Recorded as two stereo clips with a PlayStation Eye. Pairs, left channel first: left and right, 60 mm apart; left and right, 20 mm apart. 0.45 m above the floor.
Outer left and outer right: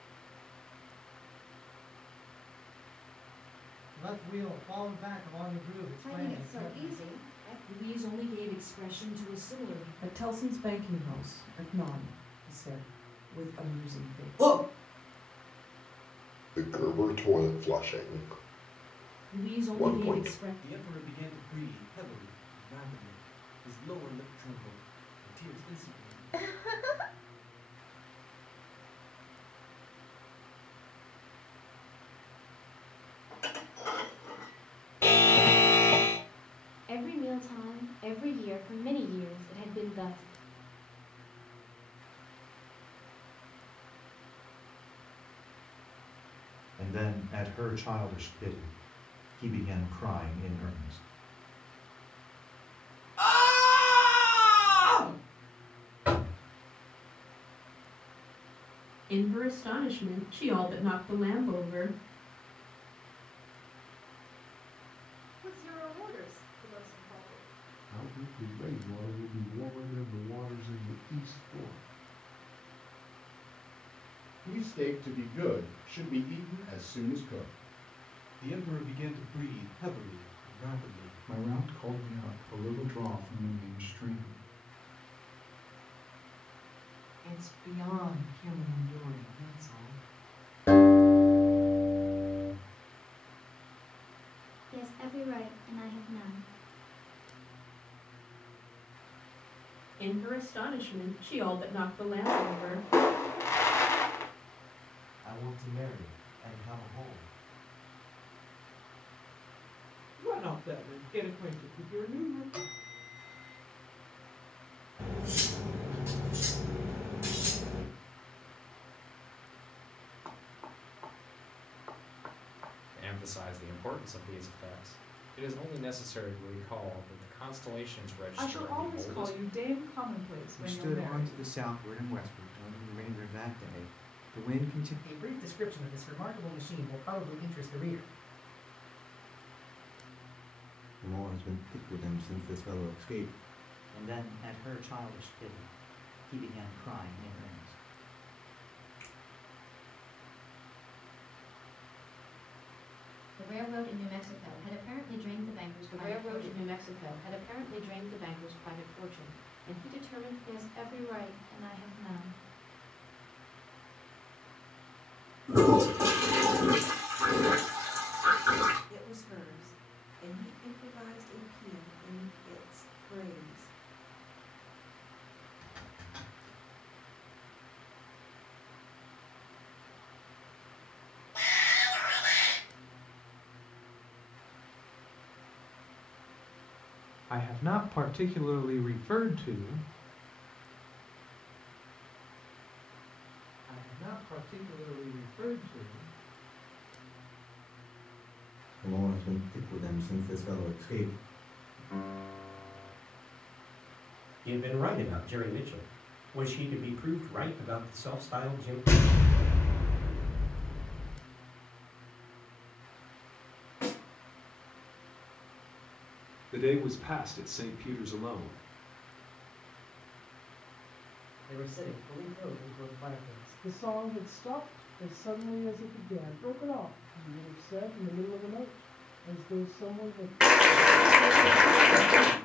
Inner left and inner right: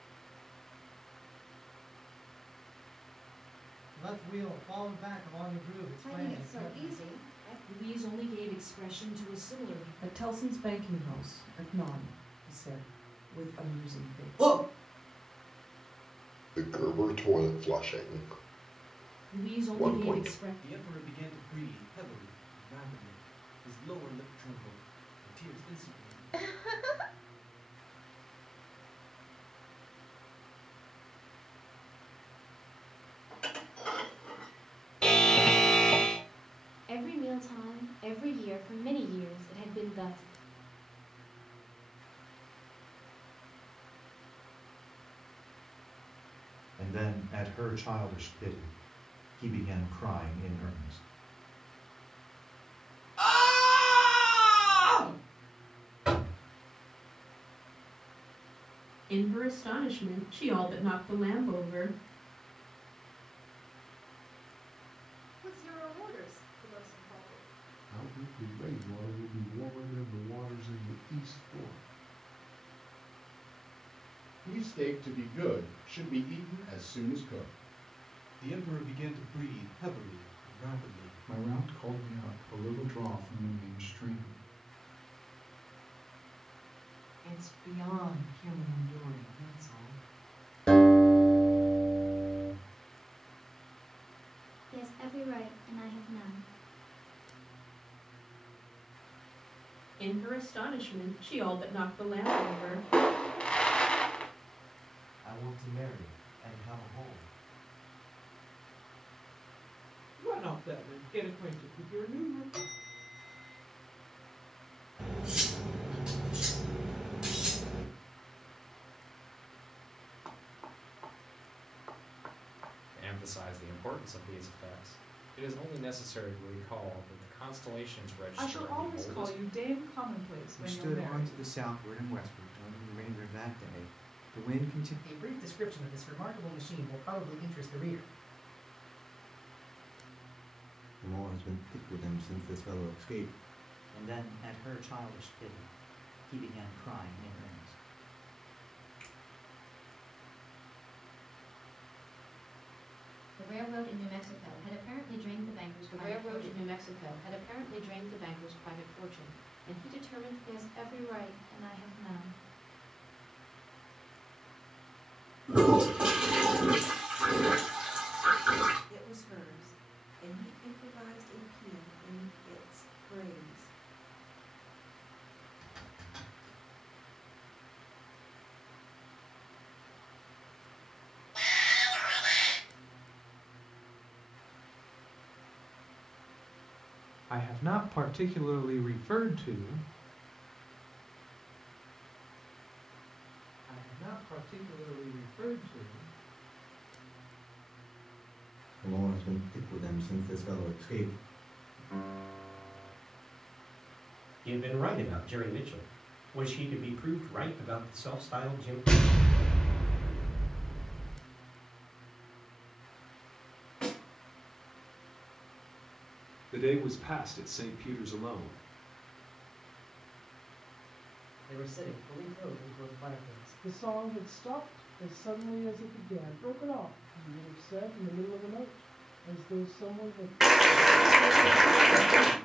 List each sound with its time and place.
4.0 s a man speaking: 35° right (ahead or behind), 2.5 m
6.0 s a woman speaking: 30° right (ahead or behind), 1.5 m
7.7 s a woman speaking: 35° right (ahead or behind), 1.5 m
10.0 s a woman speaking: 55° right (ahead or behind), 2 m
14.4 s a shout: 65° right (ahead or behind), 1.8 m
16.6 s a toilet flushing: 50° left (ahead or behind), 0.6 m
19.3 s a woman speaking: 20° right (ahead or behind), 1.7 m
20.6 s a man speaking: 55° left (ahead or behind), 1.2 m
26.3 s a giggle: 45° left (ahead or behind), 0.6 m
33.3 s dishes clattering: 60° left (ahead or behind), 1.5 m
35.0 s a buzzer: 50° left (ahead or behind), 0.6 m
36.9 s a woman speaking: 25° left (ahead or behind), 1.1 m
46.8 s a man speaking: 10° right (ahead or behind), 1.2 m
53.2 s a scream: 45° left (ahead or behind), 2.5 m
56.0 s knocking: 35° right (ahead or behind), 1.6 m
59.1 s a woman speaking: 20° right (ahead or behind), 1.7 m
65.4 s a woman speaking: 35° right (ahead or behind), 1.0 m
67.9 s a man speaking: 35° left (ahead or behind), 1.8 m
74.5 s a man speaking: 25° left (ahead or behind), 1.4 m
78.4 s a man speaking: 30° left (ahead or behind), 1.0 m
81.3 s a man speaking: 30° right (ahead or behind), 1.3 m
87.2 s a woman speaking: centre (ahead or behind), 1.4 m
90.7 s a guitar: 45° left (ahead or behind), 2 m
94.7 s a woman speaking: 20° right (ahead or behind), 0.9 m
100.0 s a woman speaking: 30° left (ahead or behind), 1.9 m
102.2 s a pop: 70° left (ahead or behind), 0.7 m
105.2 s a man speaking: 60° right (ahead or behind), 2.5 m
110.2 s a woman speaking: 30° right (ahead or behind), 1.1 m
112.5 s a bell: 25° right (ahead or behind), 1.2 m
115.0 s cutlery clinking: 50° right (ahead or behind), 1.5 m
120.2 s knocking: 40° right (ahead or behind), 0.9 m
123.0 s a man speaking: 5° left (ahead or behind), 1.0 m
128.4 s a woman speaking: 40° right (ahead or behind), 1.0 m
130.6 s a man speaking: 20° right (ahead or behind), 0.8 m
135.0 s a man speaking: 30° left (ahead or behind), 2.5 m
141.0 s a man speaking: 20° right (ahead or behind), 0.7 m
143.9 s a man speaking: 25° right (ahead or behind), 0.8 m
149.0 s a finger snap: 55° left (ahead or behind), 1.2 m
153.4 s a woman speaking: 15° right (ahead or behind), 1.9 m
155.9 s a woman speaking: 30° right (ahead or behind), 1.1 m
160.5 s a woman speaking: 20° right (ahead or behind), 1.1 m
165.5 s a toilet flushing: 70° right (ahead or behind), 1.9 m
168.9 s a woman speaking: centre (ahead or behind), 1.3 m
175.6 s a zipper: 25° right (ahead or behind), 1.2 m
181.3 s a shout: 45° left (ahead or behind), 1.0 m
187.3 s a man speaking: 20° left (ahead or behind), 0.7 m
193.7 s a man speaking: 40° right (ahead or behind), 1.5 m
198.8 s a man speaking: 55° left (ahead or behind), 1.8 m
201.9 s a piano: 10° left (ahead or behind), 1.4 m
204.4 s a man speaking: 60° right (ahead or behind), 1.9 m
208.9 s an explosion: 55° left (ahead or behind), 0.8 m
213.8 s a snare drum: 50° left (ahead or behind), 2.5 m
216.5 s a man speaking: 10° right (ahead or behind), 1.0 m
221.5 s a man speaking: 35° left (ahead or behind), 2 m
223.6 s a woman speaking: 55° left (ahead or behind), 2 m
230.4 s a clap: 15° right (ahead or behind), 0.9 m